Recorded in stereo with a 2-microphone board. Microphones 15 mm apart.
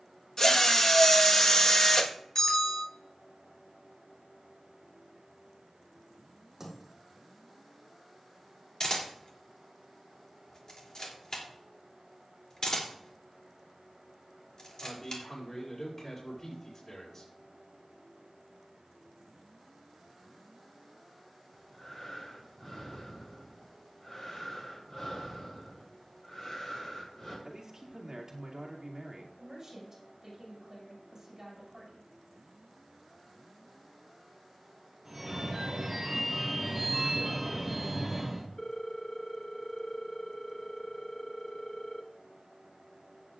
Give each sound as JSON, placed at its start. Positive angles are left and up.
{"t": 0.4, "sound": "a drill", "side_deg": 45, "distance_m": 1.5}
{"t": 2.4, "sound": "a bell", "side_deg": 50, "distance_m": 3.5}
{"t": 6.6, "sound": "a dropped coin", "side_deg": -20, "distance_m": 5.5}
{"t": 8.8, "sound": "a camera shutter", "side_deg": 50, "distance_m": 3.0}
{"t": 14.8, "sound": "a man speaking", "side_deg": 25, "distance_m": 6.5}
{"t": 21.5, "sound": "breathing", "side_deg": 35, "distance_m": 7.0}
{"t": 27.4, "sound": "a man speaking", "side_deg": -35, "distance_m": 2.5}
{"t": 29.4, "sound": "a woman speaking", "side_deg": -20, "distance_m": 7.0}
{"t": 35.0, "sound": "a phone ringing", "side_deg": -20, "distance_m": 1.8}
{"t": 38.6, "sound": "a ringtone", "side_deg": 25, "distance_m": 1.3}